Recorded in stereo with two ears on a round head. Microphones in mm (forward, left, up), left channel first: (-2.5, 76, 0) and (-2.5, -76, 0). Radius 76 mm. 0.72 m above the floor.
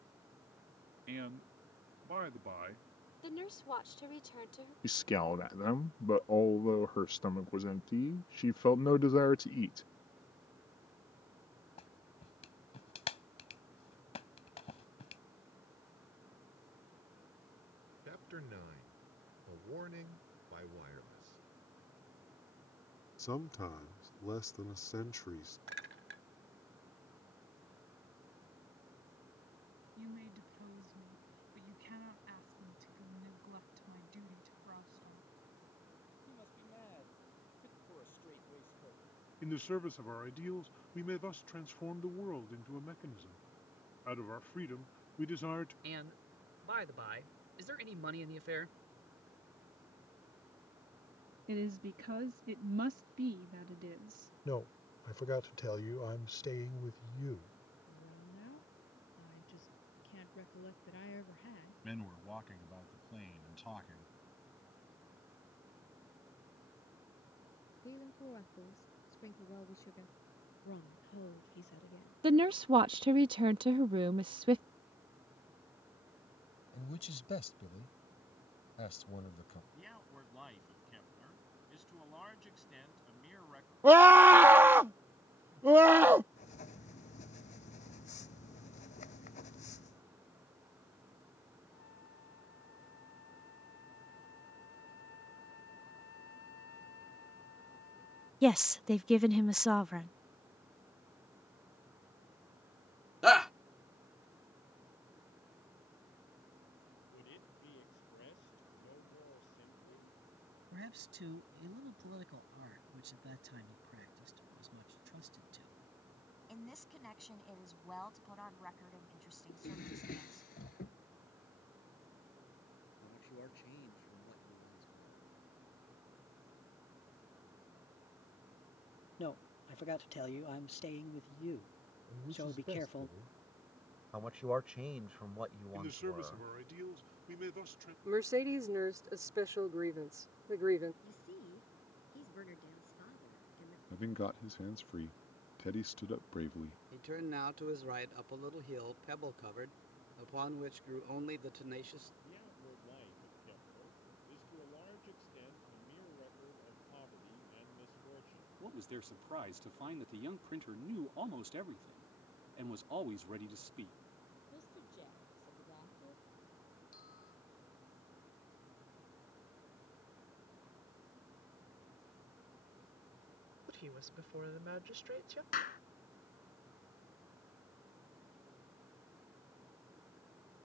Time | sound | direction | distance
1.1 | a man speaking | 55° right (ahead or behind) | ?
3.2 | a woman speaking | 30° left (ahead or behind) | ?
4.8 | a man speaking | 25° left (ahead or behind) | ?
11.8 | a clap | 35° left (ahead or behind) | ?
18.1 | a man speaking | 75° right (ahead or behind) | ?
23.2 | a man speaking | 20° left (ahead or behind) | ?
25.7 | a clink | 65° right (ahead or behind) | ?
30.0 | a woman speaking | 60° right (ahead or behind) | ?
36.3 | a man speaking | 10° left (ahead or behind) | ?
39.4 | a man speaking | 10° left (ahead or behind) | ?
45.8 | a man speaking | 65° right (ahead or behind) | ?
51.5 | a woman speaking | 55° right (ahead or behind) | ?
54.5 | a man speaking | 25° left (ahead or behind) | ?
57.9 | a woman speaking | 80° left | ?
61.8 | a man speaking | centre (ahead or behind) | ?
67.8 | a woman speaking | 20° left (ahead or behind) | ?
70.7 | a woman speaking | 70° left (ahead or behind) | ?
72.2 | a woman speaking | 30° right (ahead or behind) | ?
76.7 | a man speaking | 35° left (ahead or behind) | ?
79.7 | a man speaking | centre (ahead or behind) | ?
83.8 | a scream | 15° right (ahead or behind) | ?
86.3 | writing | 45° left (ahead or behind) | ?
91.7 | a flute | 75° left (ahead or behind) | ?
98.4 | a woman speaking | 5° right (ahead or behind) | ?
103.2 | a shout | 5° right (ahead or behind) | ?
107.1 | a man speaking | 70° left (ahead or behind) | ?
110.7 | a man speaking | 70° right (ahead or behind) | ?
116.5 | a woman speaking | centre (ahead or behind) | ?
119.5 | a drawer | 55° left (ahead or behind) | ?
123.0 | a man speaking | 70° left (ahead or behind) | ?
129.2 | a man speaking | 40° left (ahead or behind) | ?
132.1 | a man speaking | 25° right (ahead or behind) | ?
134.1 | a man speaking | 5° right (ahead or behind) | ?
135.7 | a man speaking | 55° right (ahead or behind) | ?
138.1 | a woman speaking | 20° right (ahead or behind) | ?
141.0 | a woman speaking | 60° left (ahead or behind) | ?
143.9 | a man speaking | 35° left (ahead or behind) | ?
146.9 | a man speaking | 50° right (ahead or behind) | ?
152.2 | a man speaking | 35° left (ahead or behind) | ?
158.6 | a man speaking | 35° right (ahead or behind) | ?
164.5 | a woman speaking | 25° left (ahead or behind) | ?
166.9 | a bell | 55° left (ahead or behind) | ?
173.7 | a woman speaking | 75° right (ahead or behind) | ?
175.5 | a clap | 50° left (ahead or behind) | ?